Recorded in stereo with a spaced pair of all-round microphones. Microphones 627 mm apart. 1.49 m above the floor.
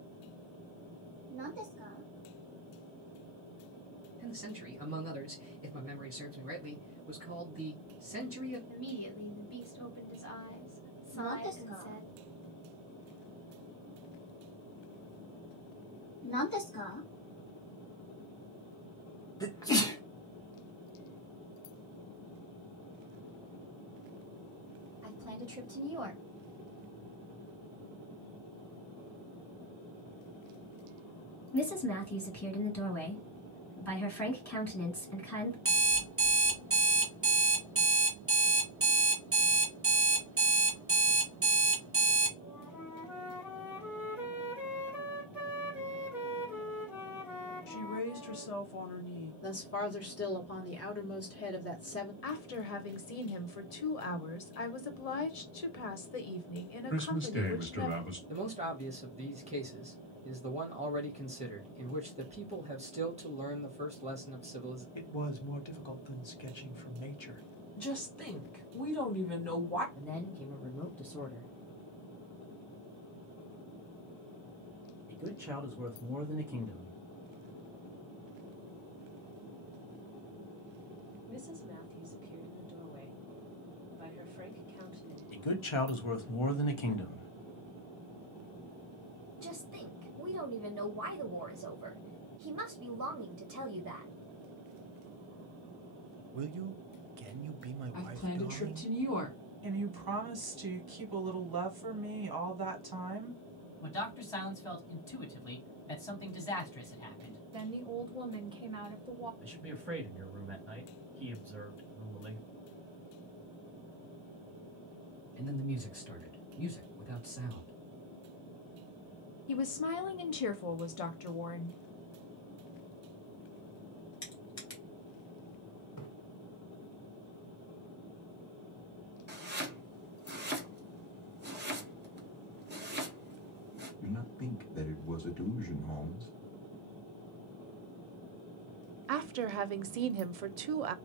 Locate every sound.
1.3 s a woman speaking: 45° right (ahead or behind), 0.7 m
4.2 s a man speaking: 20° right (ahead or behind), 1.4 m
8.7 s a woman speaking: 25° left (ahead or behind), 1.2 m
11.1 s a woman speaking: 10° right (ahead or behind), 1.1 m
16.2 s a woman speaking: 35° left (ahead or behind), 1.6 m
19.4 s a sneeze: 5° left (ahead or behind), 1.1 m
25.0 s a woman speaking: 20° right (ahead or behind), 1.8 m
31.5 s a woman speaking: 25° left (ahead or behind), 1.9 m
35.6 s an alarm clock: 20° right (ahead or behind), 0.8 m
42.4 s a flute: centre (ahead or behind), 1.8 m
47.7 s a woman speaking: 70° left (ahead or behind), 0.7 m
49.4 s a woman speaking: 25° left (ahead or behind), 0.9 m
52.2 s a woman speaking: 70° left (ahead or behind), 0.8 m
56.9 s a man speaking: 20° left (ahead or behind), 1.1 m
58.3 s a man speaking: 10° right (ahead or behind), 1.2 m
65.0 s a man speaking: 45° left (ahead or behind), 0.8 m
67.8 s a woman speaking: 30° left (ahead or behind), 1.8 m
70.0 s a man speaking: 5° left (ahead or behind), 0.5 m
75.1 s a man speaking: 5° right (ahead or behind), 0.8 m
81.3 s a woman speaking: 15° right (ahead or behind), 1.6 m
85.3 s a man speaking: 50° left (ahead or behind), 0.8 m
89.4 s a woman speaking: 30° right (ahead or behind), 0.7 m
96.3 s a man speaking: 60° right (ahead or behind), 0.5 m
97.9 s a woman speaking: 30° left (ahead or behind), 0.9 m
99.6 s a woman speaking: 35° right (ahead or behind), 0.8 m
103.8 s a man speaking: 45° left (ahead or behind), 1.2 m
107.5 s a woman speaking: 10° right (ahead or behind), 1.0 m
109.4 s a man speaking: 20° right (ahead or behind), 1.7 m
115.4 s a man speaking: 30° left (ahead or behind), 1.8 m
119.5 s a woman speaking: 65° left (ahead or behind), 0.5 m
124.2 s crushing: 45° left (ahead or behind), 1.2 m
126.0 s a splash: 35° left (ahead or behind), 1.1 m
129.3 s chopping: 15° right (ahead or behind), 0.7 m
134.0 s a man speaking: 35° left (ahead or behind), 1.5 m
139.1 s a woman speaking: 70° right (ahead or behind), 0.5 m